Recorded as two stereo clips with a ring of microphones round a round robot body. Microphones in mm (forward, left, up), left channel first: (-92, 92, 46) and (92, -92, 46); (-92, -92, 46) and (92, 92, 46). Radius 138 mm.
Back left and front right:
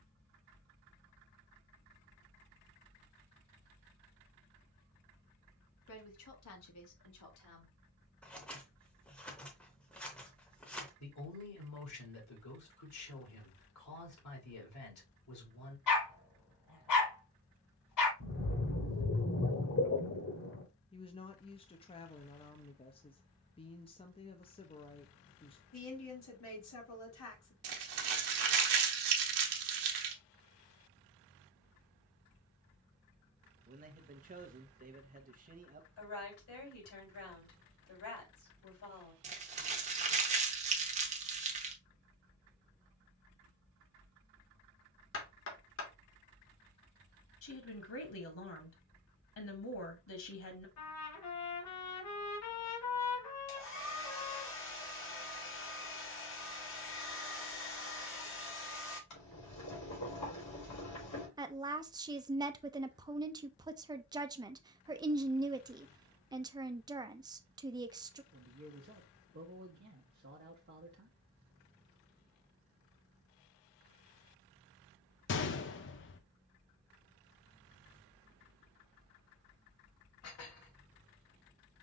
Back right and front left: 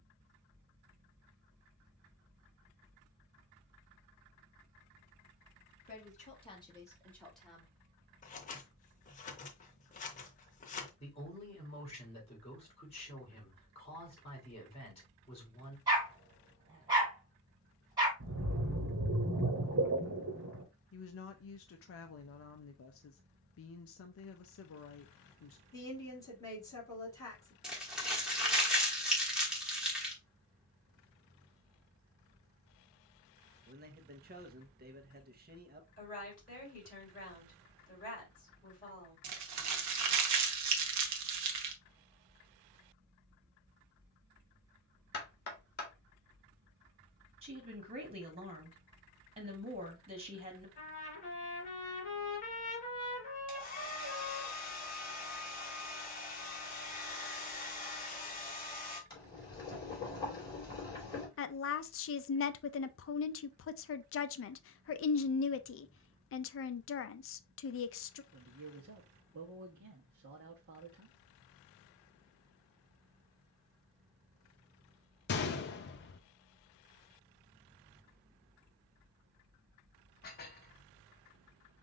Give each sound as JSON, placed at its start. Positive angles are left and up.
{"t": 5.9, "sound": "a woman speaking", "azimuth_deg": 170, "distance_m": 1.5}
{"t": 8.2, "sound": "scissors", "azimuth_deg": -145, "distance_m": 0.5}
{"t": 11.0, "sound": "a man speaking", "azimuth_deg": 160, "distance_m": 3.0}
{"t": 15.9, "sound": "a dog barking", "azimuth_deg": 120, "distance_m": 1.8}
{"t": 18.2, "sound": "a splash", "azimuth_deg": 90, "distance_m": 1.1}
{"t": 20.9, "sound": "a woman speaking", "azimuth_deg": -160, "distance_m": 0.6}
{"t": 25.7, "sound": "a woman speaking", "azimuth_deg": 150, "distance_m": 2.5}
{"t": 27.6, "sound": "crumpling", "azimuth_deg": -45, "distance_m": 1.2}
{"t": 33.7, "sound": "a man speaking", "azimuth_deg": 5, "distance_m": 1.0}
{"t": 36.0, "sound": "a woman speaking", "azimuth_deg": 165, "distance_m": 3.5}
{"t": 39.2, "sound": "crumpling", "azimuth_deg": 20, "distance_m": 0.8}
{"t": 45.1, "sound": "knocking", "azimuth_deg": 175, "distance_m": 1.7}
{"t": 47.4, "sound": "a woman speaking", "azimuth_deg": 110, "distance_m": 1.6}
{"t": 50.8, "sound": "a trumpet", "azimuth_deg": 165, "distance_m": 2.5}
{"t": 53.5, "sound": "a hair dryer", "azimuth_deg": 170, "distance_m": 1.6}
{"t": 59.1, "sound": "boiling", "azimuth_deg": 150, "distance_m": 3.5}
{"t": 61.4, "sound": "a woman speaking", "azimuth_deg": -115, "distance_m": 0.5}
{"t": 68.3, "sound": "a man speaking", "azimuth_deg": 5, "distance_m": 1.0}
{"t": 75.3, "sound": "a gunshot", "azimuth_deg": 175, "distance_m": 0.5}
{"t": 80.2, "sound": "dishes clattering", "azimuth_deg": 170, "distance_m": 1.2}